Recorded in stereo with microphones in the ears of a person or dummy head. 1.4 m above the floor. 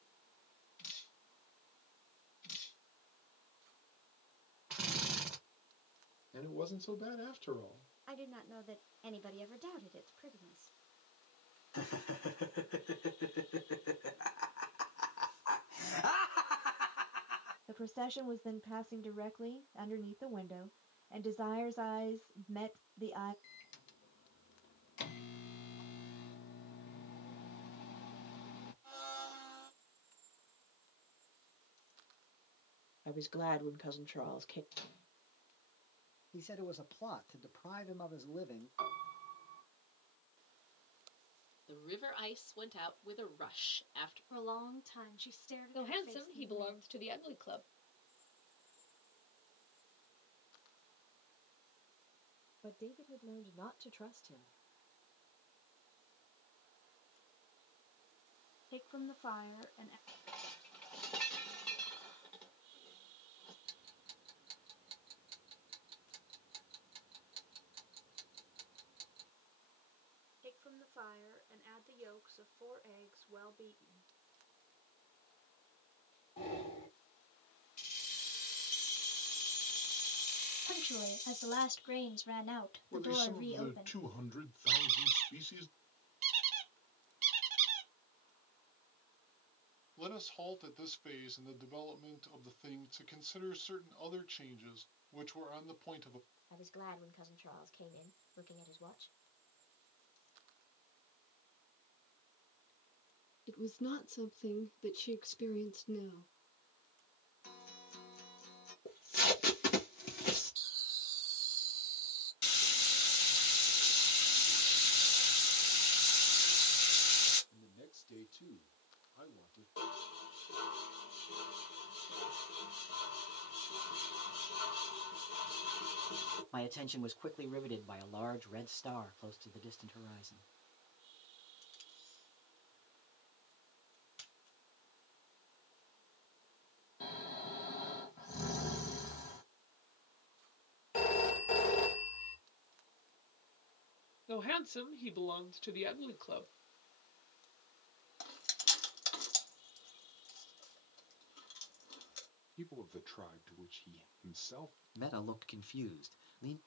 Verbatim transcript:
And it wasn't so bad after all. I did not know that anybody ever doubted its prettiness. The procession was then passing directly underneath the window, and Desire's eyes met the eye. I was glad when Cousin Charles came. He said it was a plot to deprive him of his living. The river ice went out with a rush after. For a long time she stared at. So handsome, he belonged to the Ugly Club. But David had learned not to trust him. Take from the fire and. Take from the fire and add the yolks of four eggs well beaten. Punctually, as the last grains ran out, the Were door some reopened. Of the two hundred thousand species? Let us halt at this phase in the development of the thing to consider certain other changes which were on the point of a... I was glad when Cousin Charles came in, looking at his watch. It was not something that she experienced now. And the next day, too, I wanted... My attention was quickly riveted by a large red star close to the distant horizon. Though handsome, he belonged to the Ugly Club. People of the tribe to which he himself... Meta looked confused. Lean...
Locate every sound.
0.8 s dripping: 45° left (ahead or behind), 1.1 m
4.7 s a drill: 5° right (ahead or behind), 0.6 m
6.3 s a man speaking: 35° left (ahead or behind), 1.1 m
8.1 s a woman speaking: 5° right (ahead or behind), 0.6 m
11.7 s laughter: 70° left (ahead or behind), 0.8 m
17.7 s a woman speaking: 5° right (ahead or behind), 0.7 m
23.4 s a microwave: 60° left (ahead or behind), 0.5 m
28.8 s a blender: 15° left (ahead or behind), 1.7 m
33.0 s a woman speaking: 50° left (ahead or behind), 0.9 m
34.7 s a microwave: 55° left (ahead or behind), 0.9 m
36.3 s a man speaking: 15° left (ahead or behind), 0.6 m
38.8 s a piano: 50° right (ahead or behind), 1.3 m
41.7 s a woman speaking: 30° left (ahead or behind), 1.2 m
44.3 s a woman speaking: 70° left (ahead or behind), 1.6 m
45.7 s a woman speaking: 40° left (ahead or behind), 0.7 m
52.6 s a woman speaking: 10° left (ahead or behind), 0.6 m
58.7 s a woman speaking: 20° left (ahead or behind), 0.6 m
60.1 s dishes clattering: 5° left (ahead or behind), 1.1 m
63.6 s ticking: 25° right (ahead or behind), 0.6 m
70.4 s a woman speaking: 15° right (ahead or behind), 0.9 m
76.4 s breathing: 35° left (ahead or behind), 1.6 m
77.8 s keys jangling: 45° left (ahead or behind), 1.4 m
80.7 s a woman speaking: 80° left, 1.3 m
82.9 s a man speaking: 40° left (ahead or behind), 1.3 m
84.7 s a squeak: 45° right (ahead or behind), 0.9 m
90.0 s a man speaking: 5° left (ahead or behind), 1.3 m
96.5 s a woman speaking: 75° left (ahead or behind), 1.0 m
103.5 s a woman speaking: 45° left (ahead or behind), 1.0 m
107.4 s a guitar: 45° left (ahead or behind), 0.9 m
108.8 s tape being pulled: 40° left (ahead or behind), 0.9 m
110.5 s laughter: 40° right (ahead or behind), 0.8 m
112.4 s frying: 65° left (ahead or behind), 1.6 m
117.5 s a man speaking: 70° left (ahead or behind), 1.3 m
119.8 s dishes clattering: 65° left (ahead or behind), 1.3 m
126.5 s a man speaking: 10° left (ahead or behind), 0.9 m
131.6 s tape being pulled: 30° left (ahead or behind), 1.0 m
137.0 s snoring: 50° left (ahead or behind), 1.0 m
140.9 s a phone ringing: 40° left (ahead or behind), 0.7 m
144.3 s a woman speaking: 50° left (ahead or behind), 1.2 m
148.2 s chewing: 65° left (ahead or behind), 1.4 m
152.6 s a man speaking: 5° left (ahead or behind), 0.8 m
154.9 s a man speaking: 75° left (ahead or behind), 0.7 m